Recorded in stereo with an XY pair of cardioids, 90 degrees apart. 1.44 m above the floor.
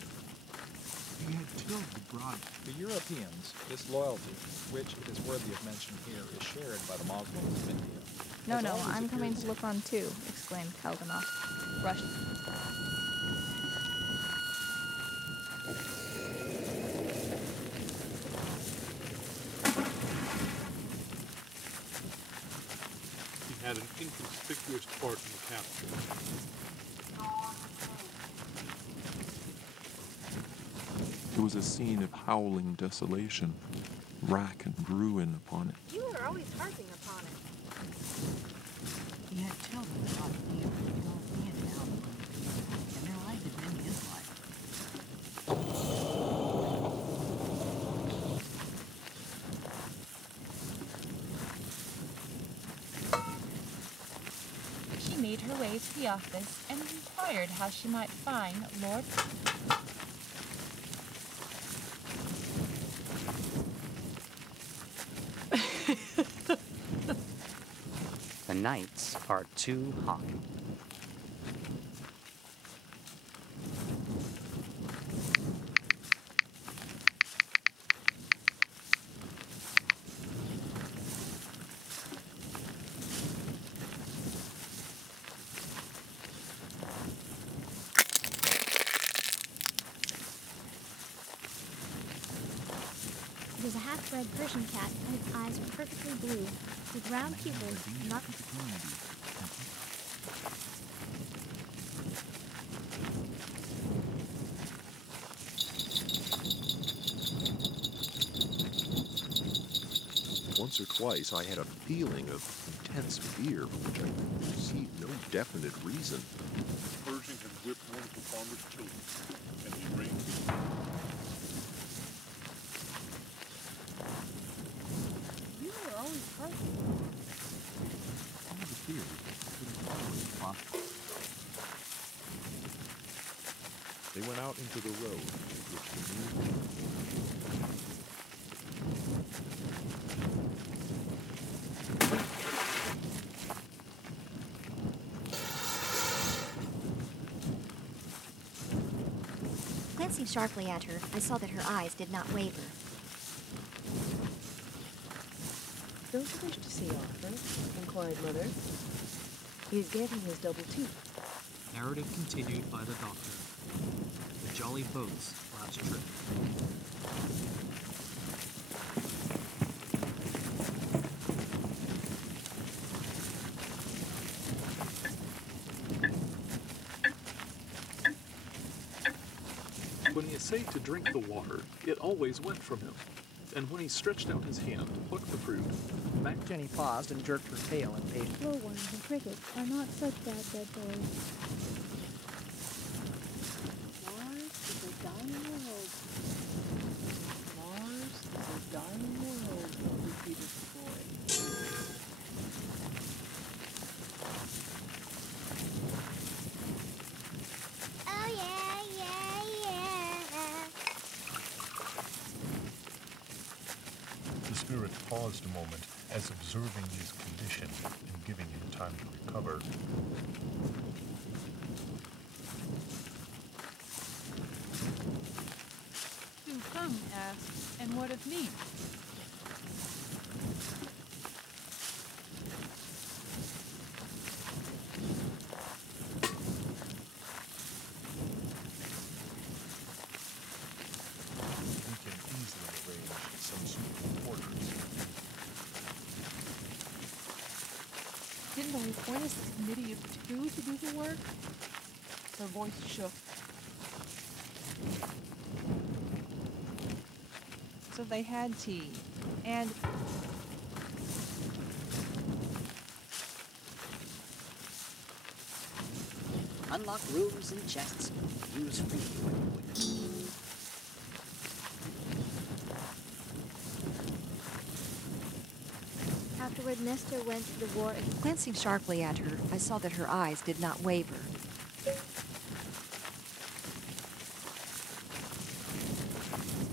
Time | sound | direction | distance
1.2 | a man speaking | 65° right | ?
2.7 | a man speaking | 35° left | ?
8.5 | a woman speaking | 20° left | ?
11.1 | a flute | 15° right | ?
15.6 | a sliding door | 10° left | ?
19.6 | a splash | 20° left | ?
23.5 | a man speaking | 35° right | ?
27.2 | a sliding door | 65° left | ?
31.4 | a man speaking | 70° left | ?
35.9 | a woman speaking | 65° right | ?
39.3 | a man speaking | 5° right | ?
45.5 | a sliding door | 35° left | ?
53.1 | a bell | 10° left | ?
55.0 | a woman speaking | 65° right | ?
59.2 | a clap | 40° left | ?
65.5 | a giggle | 25° right | ?
68.5 | a man speaking | 65° right | ?
75.3 | typing on a keyboard | 35° left | ?
88.0 | crushing | straight ahead | ?
93.6 | a woman speaking | 60° right | ?
97.2 | a man speaking | 50° right | ?
105.6 | a bell | 5° right | ?
110.6 | a man speaking | 70° left | ?
117.0 | a man speaking | 10° left | ?
120.5 | an explosion | 30° left | ?
125.5 | a woman speaking | 35° right | ?
128.5 | a man speaking | 20° right | ?
130.7 | a splash | 20° right | ?
134.1 | a man speaking | 5° left | ?
142.0 | a splash | 25° left | ?
145.3 | a whoosh | 15° right | ?
150.0 | a woman speaking | 45° right | ?
156.1 | a woman speaking | 55° left | ?
161.7 | a man speaking | 10° right | ?
168.6 | running footsteps | 20° right | ?
175.0 | ticking | 35° left | ?
180.2 | a man speaking | 65° left | ?
186.5 | a man speaking | 35° left | ?
188.4 | a woman speaking | 30° left | ?
194.0 | a woman speaking | 40° left | ?
197.5 | a woman speaking | 60° right | ?
201.3 | a chime | 30° left | ?
208.1 | singing | 50° right | ?
210.9 | a clink | 25° left | ?
214.5 | a man speaking | 50° right | ?
226.5 | a woman speaking | 60° left | ?
236.2 | a snare drum | 65° left | ?
241.8 | a man speaking | 65° right | ?
248.6 | a woman speaking | 30° right | ?
257.9 | a woman speaking | 35° right | ?
259.8 | an explosion | 30° left | ?
266.7 | a man speaking | 10° left | ?
269.8 | a clunk | 10° left | ?
276.4 | a woman speaking | 15° left | ?
278.2 | a woman speaking | 40° right | ?
281.9 | a cowbell | 20° right | ?